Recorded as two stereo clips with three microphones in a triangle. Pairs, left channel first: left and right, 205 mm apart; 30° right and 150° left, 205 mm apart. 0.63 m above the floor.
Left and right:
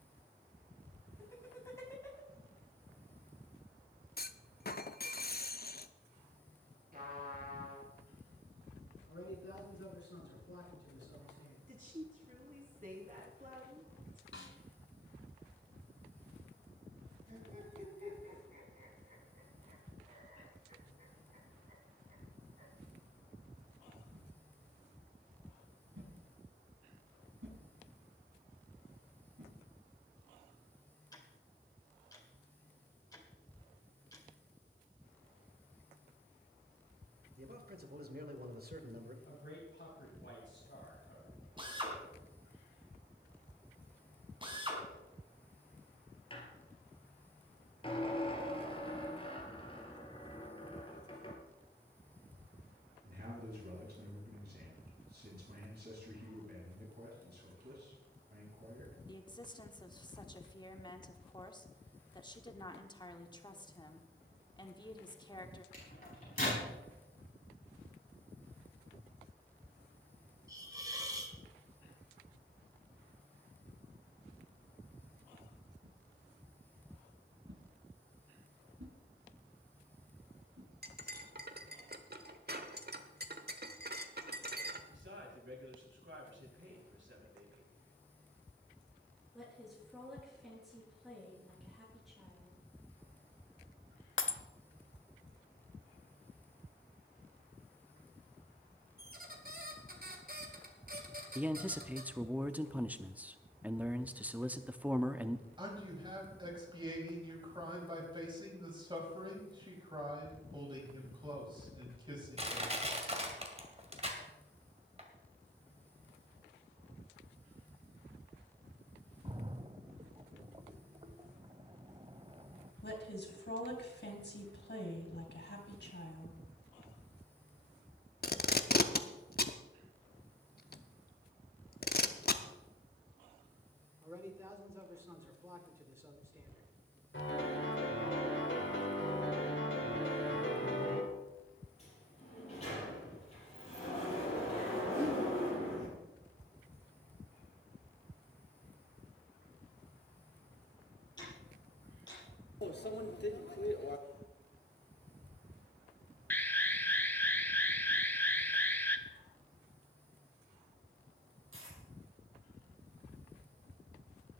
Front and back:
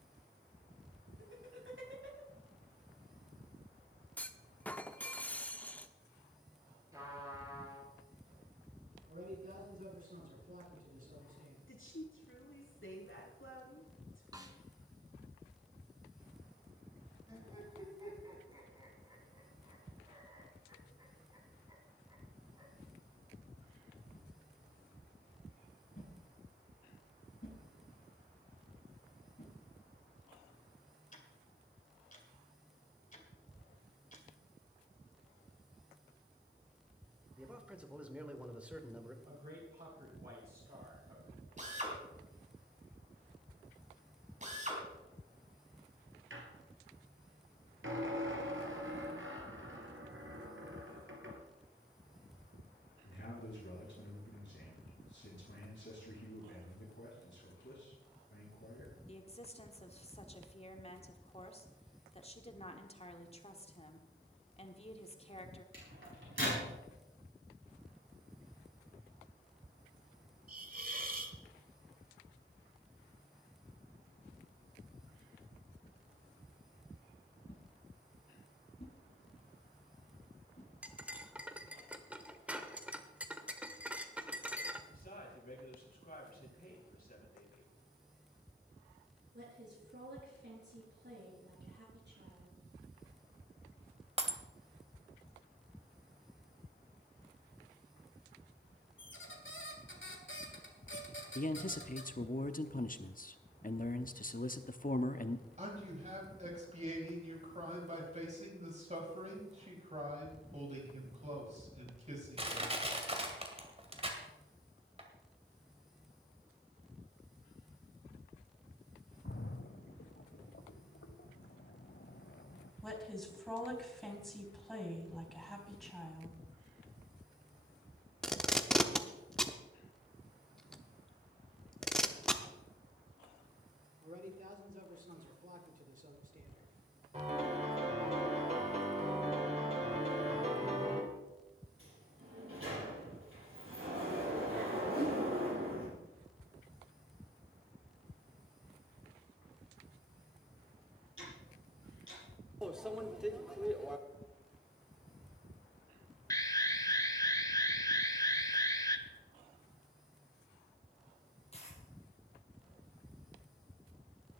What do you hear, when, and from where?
1.2 s laughter: 165° left, 5 m
4.2 s a clunk: 50° left, 0.6 m
6.9 s a trumpet: 135° right, 4 m
9.1 s a man speaking: 105° left, 9 m
11.7 s a woman speaking: 40° right, 5.5 m
14.3 s a snare drum: 80° left, 1.3 m
17.3 s laughter: 140° right, 6.5 m
24.1 s a whoosh: 80° right, 6 m
31.1 s ticking: 15° left, 2 m
37.4 s a man speaking: 125° right, 1.7 m
39.2 s a man speaking: 115° left, 4.5 m
41.6 s a drill: 155° right, 3 m
46.3 s a squeak: 155° left, 2 m
53.0 s a man speaking: 55° right, 5.5 m
59.1 s a woman speaking: 25° left, 1.4 m
65.7 s a microwave: 135° left, 5.5 m
70.5 s a hiss: 165° right, 1.4 m
75.8 s a whoosh: 90° right, 3 m
80.8 s cutlery clinking: 125° right, 1.1 m
84.9 s a man speaking: 75° right, 5 m
89.3 s a woman speaking: straight behind, 8.5 m
94.2 s breaking glass: 95° left, 0.8 m
99.0 s a squeak: 50° right, 1.9 m
101.3 s a man speaking: 10° right, 0.8 m
105.6 s a man speaking: 155° right, 4.5 m
112.4 s crushing: 150° right, 2 m
119.2 s a splash: 30° right, 0.7 m
122.8 s a woman speaking: 60° left, 3.5 m
128.2 s tape being pulled: 55° left, 0.8 m
134.0 s a man speaking: 165° right, 2 m
137.1 s a piano: 95° left, 3 m
141.8 s a sliding door: 145° left, 7 m
144.9 s a whoosh: 165° right, 5.5 m
151.2 s ticking: 160° left, 6 m
152.6 s a microwave: 65° left, 1.0 m
156.3 s an alarm: 20° left, 0.8 m
161.5 s a dropped coin: 90° right, 4 m